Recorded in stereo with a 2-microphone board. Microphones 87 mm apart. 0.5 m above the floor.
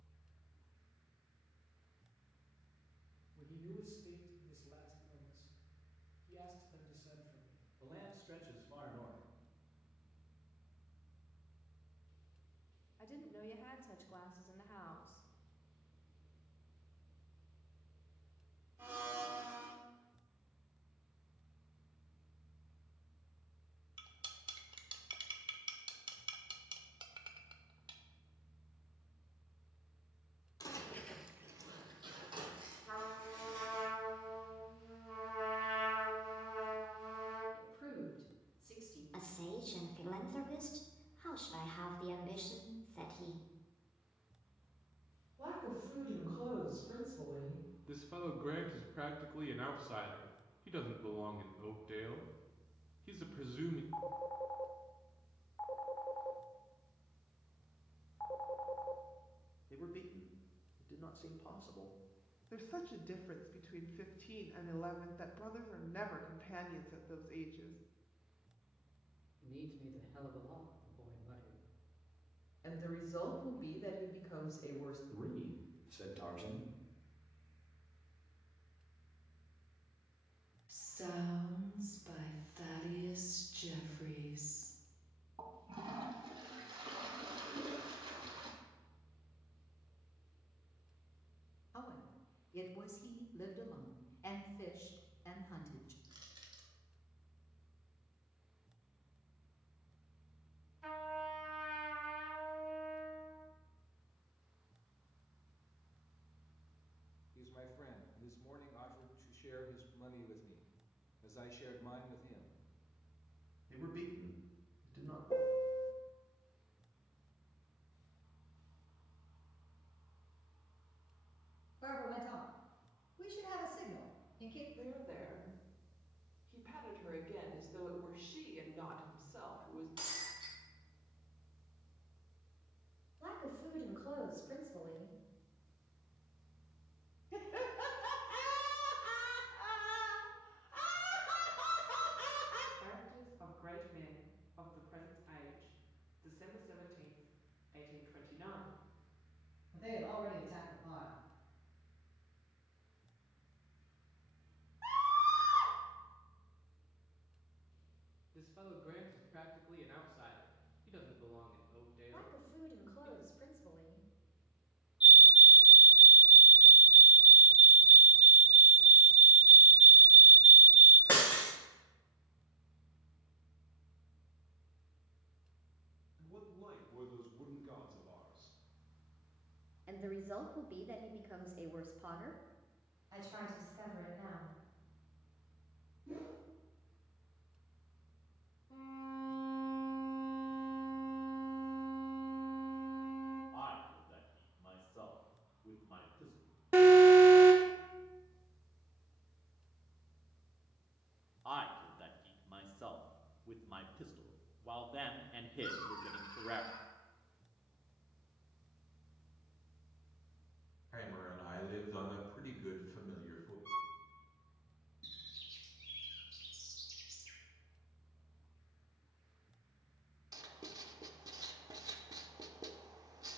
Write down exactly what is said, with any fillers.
When he knew his fate in this last illness, he asked them to send for me. The land stretches far north. I didn't know you had such glasses in the house. It proved sixteen. A sage and philanthropist? How should I have the ambition? Said he. Lack of food and clothes, principally. This fellow Grant is practically an outsider. He doesn't belong in Oakdale. He's a presuming... They were beaten. It did not seem possible. There's such a difference between fifteen and eleven that brothers are never companions at those ages. Needs me the hell of a lot, the boy muttered. And the result will be that he becomes a worse breed, said Tarzan. Sounds by Thaddeus Jeffries. However, it was he lived alone, and fished and hunted. He is my friend, and this morning offered to share his money with me, as I shared mine with him. They were beaten. It did not... Barbara went on. We should have a signal, in case... There, there. He patted her again, as though it were she and not himself who was... Lack of food and clothes, principally. Characters of great men of the present age, December seventeenth, eighteen twenty-nine. But they had already attacked the fire. This fellow Grant is practically an outsider. He doesn't belong in Oakdale. Lack of food and clothes, principally. And what like were those wooden gods of ours? And the result will be that he becomes a worse potter? I try to discover it now. With my physical. I killed that geek myself with my pistol, while them and his were getting terrarium. Kramer and I lived on a pretty good familiar foot.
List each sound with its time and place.
3.4 s a man speaking: 35° right (ahead or behind), 2.5 m
7.8 s a man speaking: 40° right (ahead or behind), 2 m
13.0 s a woman speaking: 25° left (ahead or behind), 0.7 m
18.8 s a blender: 25° right (ahead or behind), 0.8 m
24.0 s cutlery clinking: 65° right (ahead or behind), 0.6 m
30.6 s footsteps: 45° left (ahead or behind), 0.9 m; by 33.9 s 80° right, 3 m
32.9 s a trumpet: 5° right (ahead or behind), 2.5 m
37.5 s a woman speaking: 5° left (ahead or behind), 3.5 m
39.1 s a woman speaking: 15° left (ahead or behind), 1.2 m
45.4 s a woman speaking: 55° right (ahead or behind), 2 m
47.9 s a man speaking: 15° right (ahead or behind), 0.8 m
53.9 s a phone ringing: 35° left (ahead or behind), 0.7 m
59.7 s a man speaking: 25° left (ahead or behind), 0.8 m
62.5 s a woman speaking: 20° left (ahead or behind), 0.7 m
69.4 s a man speaking: 10° right (ahead or behind), 1.6 m
72.6 s a woman speaking: 40° left (ahead or behind), 1.4 m
75.1 s a man speaking: 10° right (ahead or behind), 1.3 m
80.7 s a woman speaking: 20° right (ahead or behind), 1.0 m
85.4 s a toilet flushing: 75° right (ahead or behind), 1.0 m
87.5 s a whoosh: 80° right, 1.8 m
91.7 s a woman speaking: 30° left (ahead or behind), 1.1 m
96.0 s crushing: 60° right (ahead or behind), 1.0 m
100.8 s a trumpet: 5° right (ahead or behind), 1.6 m
107.3 s a man speaking: 35° left (ahead or behind), 0.8 m
113.7 s a man speaking: 30° right (ahead or behind), 3 m
115.3 s a piano: 45° left (ahead or behind), 0.7 m
121.8 s a woman speaking: 65° left (ahead or behind), 2.5 m
124.7 s a woman speaking: 25° right (ahead or behind), 1.8 m
130.0 s breaking glass: 85° right, 1.8 m
133.2 s a woman speaking: 25° right (ahead or behind), 2 m
137.3 s laughter: 25° left (ahead or behind), 1.7 m
142.8 s a woman speaking: 35° right (ahead or behind), 1.3 m
149.7 s a man speaking: 30° right (ahead or behind), 3 m
154.8 s a scream: 35° right (ahead or behind), 1.0 m
158.3 s a man speaking: 15° right (ahead or behind), 0.9 m
162.1 s a woman speaking: 30° left (ahead or behind), 1.3 m
165.0 s a fire alarm: 15° right (ahead or behind), 3.5 m
171.1 s breaking glass: 20° left (ahead or behind), 2.5 m
176.2 s a man speaking: 70° right (ahead or behind), 2 m
179.9 s a woman speaking: 20° right (ahead or behind), 0.7 m
183.1 s a woman speaking: 50° right (ahead or behind), 2 m
186.1 s a whoosh: 15° right (ahead or behind), 1.3 m
188.7 s a violin: 50° left (ahead or behind), 2 m
193.5 s a man speaking: 25° left (ahead or behind), 1.5 m
196.7 s an alarm: 25° right (ahead or behind), 1.0 m
201.4 s a man speaking: 10° right (ahead or behind), 0.7 m
205.6 s laughter: 60° left (ahead or behind), 1.4 m
210.9 s a man speaking: 35° left (ahead or behind), 1.4 m
213.7 s a violin: 30° left (ahead or behind), 1.3 m
215.0 s a bird: 40° right (ahead or behind), 1.6 m
220.3 s writing: 45° right (ahead or behind), 0.5 m